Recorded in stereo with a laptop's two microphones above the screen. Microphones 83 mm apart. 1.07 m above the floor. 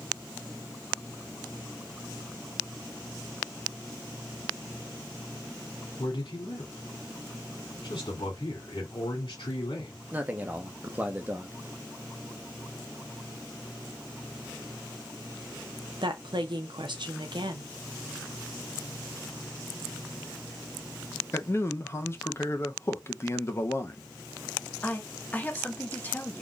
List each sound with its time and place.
6.0 s a man speaking: 80° left, 2.5 m
10.1 s a man speaking: 20° right (ahead or behind), 0.7 m
16.0 s a woman speaking: 65° right (ahead or behind), 0.7 m
21.3 s a man speaking: 30° left (ahead or behind), 0.9 m
24.8 s a woman speaking: 20° left (ahead or behind), 0.9 m